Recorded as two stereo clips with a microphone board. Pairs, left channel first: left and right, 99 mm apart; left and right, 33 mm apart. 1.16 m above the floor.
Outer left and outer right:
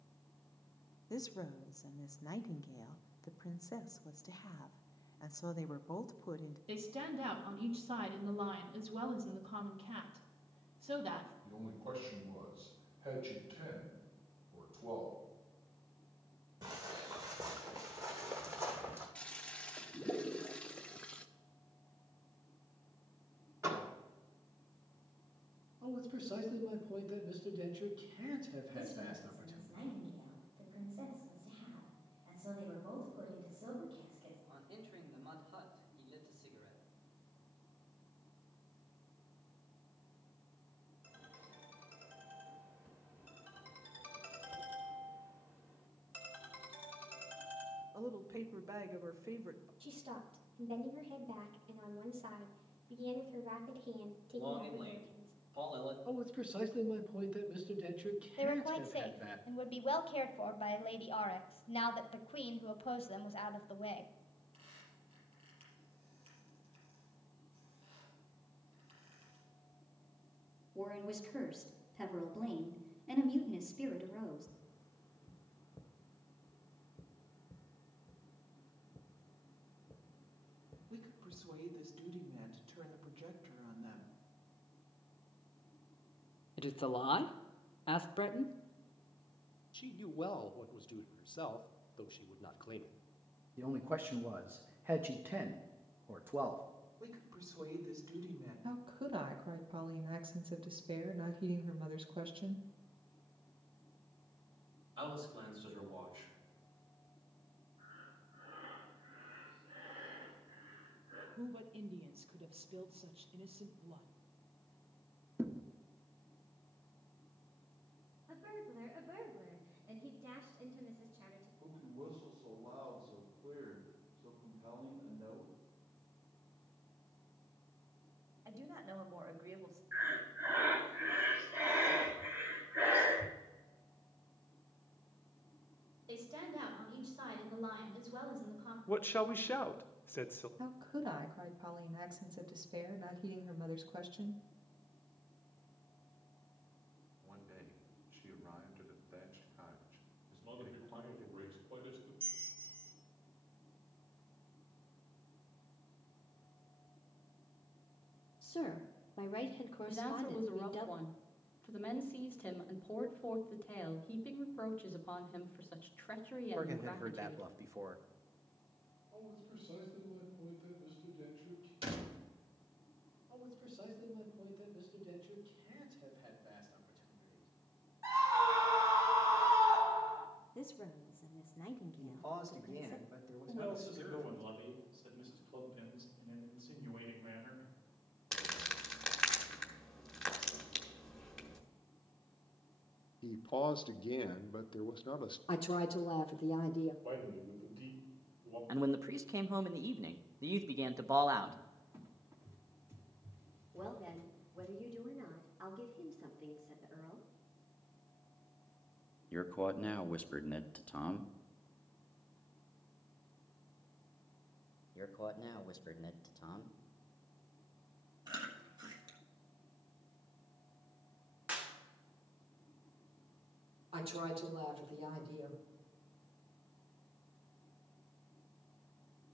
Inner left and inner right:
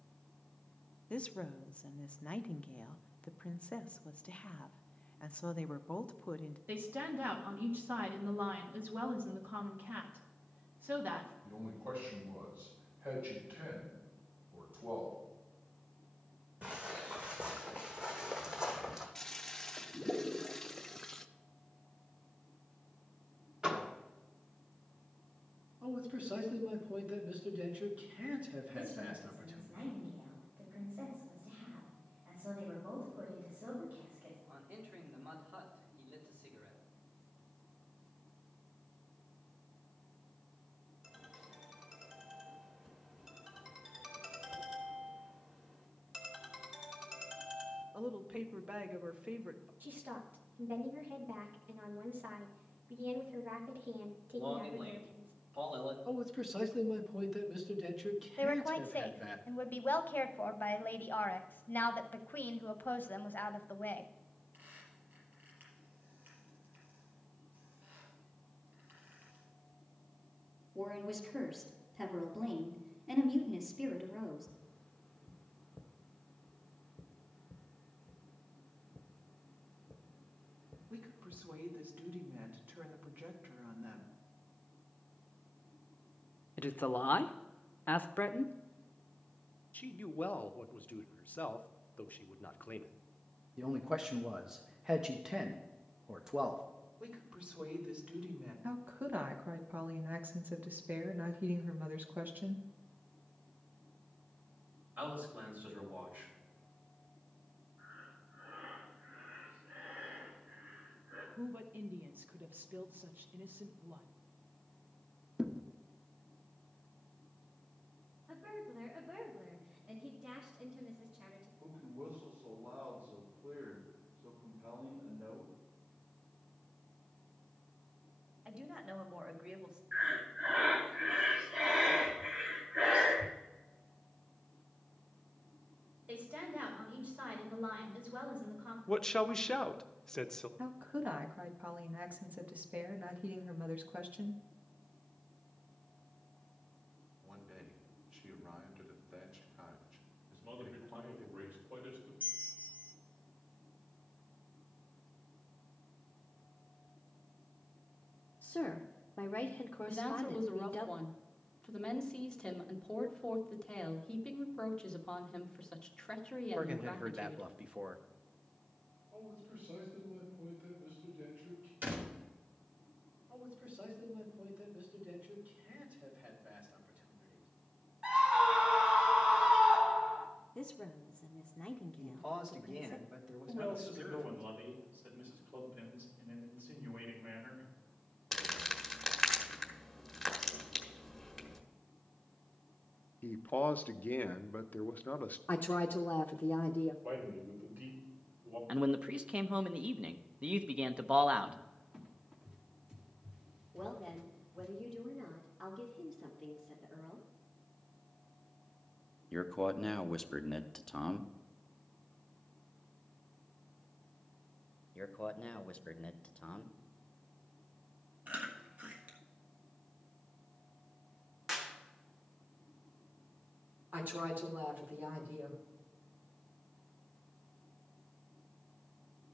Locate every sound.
1.1 s a woman speaking: 35° left (ahead or behind), 0.5 m
6.7 s a woman speaking: 80° right, 1.6 m
11.4 s a man speaking: 75° right (ahead or behind), 5 m
16.6 s footsteps: 45° right (ahead or behind), 3.5 m; by 19.1 s 20° right (ahead or behind), 2.5 m
19.1 s a toilet flushing: 10° left (ahead or behind), 0.6 m
23.6 s a door slam: 30° right (ahead or behind), 1.6 m
25.8 s a man speaking: 45° right (ahead or behind), 2.5 m
28.7 s a woman speaking: 65° right (ahead or behind), 5.5 m
34.5 s a man speaking: 70° right (ahead or behind), 3.5 m
41.0 s a ringtone: 20° right (ahead or behind), 2.5 m
47.9 s a woman speaking: 30° right (ahead or behind), 0.9 m
49.8 s a woman speaking: 65° right (ahead or behind), 1.9 m
54.4 s a man speaking: 50° right (ahead or behind), 2.5 m
56.0 s a man speaking: 10° right (ahead or behind), 1.1 m
58.4 s a woman speaking: 75° left (ahead or behind), 0.7 m
64.5 s a squeak: 75° right (ahead or behind), 4.5 m
70.8 s a woman speaking: centre (ahead or behind), 2.5 m
74.5 s tapping: 30° left (ahead or behind), 0.7 m
80.9 s a woman speaking: 75° right (ahead or behind), 2 m
86.6 s a man speaking: 65° left (ahead or behind), 0.6 m
89.7 s a man speaking: 55° left (ahead or behind), 0.6 m
93.6 s a man speaking: 20° right (ahead or behind), 0.7 m
97.0 s a woman speaking: 35° right (ahead or behind), 3 m
98.6 s a woman speaking: 60° right (ahead or behind), 1.0 m
105.0 s a man speaking: 65° right (ahead or behind), 5 m
107.8 s breathing: 85° right, 3.5 m
111.4 s a woman speaking: 75° right (ahead or behind), 1.2 m
115.4 s a thud: 20° right (ahead or behind), 0.7 m
118.3 s a woman speaking: 35° right (ahead or behind), 1.7 m
121.6 s a man speaking: 70° right (ahead or behind), 4 m
128.4 s a woman speaking: 30° right (ahead or behind), 1.6 m
129.9 s breathing: 25° right (ahead or behind), 1.6 m
136.1 s a woman speaking: 55° right (ahead or behind), 5 m
138.9 s a man speaking: 20° left (ahead or behind), 0.6 m
140.6 s a woman speaking: 50° right (ahead or behind), 1.1 m
147.2 s a man speaking: 20° right (ahead or behind), 2.5 m
150.3 s a man speaking: 70° right (ahead or behind), 5 m
152.2 s a bell: 65° right (ahead or behind), 0.8 m
158.4 s a woman speaking: 55° left (ahead or behind), 0.6 m
159.9 s a woman speaking: 20° left (ahead or behind), 1.3 m
166.6 s a man speaking: 30° right (ahead or behind), 0.9 m
169.1 s a man speaking: 80° right, 5.5 m
171.8 s a door slam: 75° right (ahead or behind), 2.5 m
173.3 s a man speaking: 55° right (ahead or behind), 3.5 m
178.0 s a scream: 35° right (ahead or behind), 2.5 m
180.6 s a woman speaking: 20° left (ahead or behind), 0.7 m
182.0 s a man speaking: 30° right (ahead or behind), 1.6 m
183.5 s a man speaking: 80° right, 4.5 m
188.3 s crumpling: 5° left (ahead or behind), 1.2 m
193.2 s a man speaking: 55° left (ahead or behind), 0.5 m
195.5 s a woman speaking: 60° left (ahead or behind), 0.6 m
197.0 s a man speaking: 75° right (ahead or behind), 4.5 m
198.7 s a man speaking: 30° right (ahead or behind), 0.7 m
201.5 s a cupboard door: 25° right (ahead or behind), 1.3 m
203.7 s a woman speaking: 15° right (ahead or behind), 1.6 m
209.3 s a man speaking: 15° left (ahead or behind), 0.6 m
214.9 s a man speaking: 40° left (ahead or behind), 0.7 m
218.3 s chewing: 45° right (ahead or behind), 1.4 m
221.5 s a clap: 15° right (ahead or behind), 1.8 m
223.9 s a woman speaking: 80° right, 3 m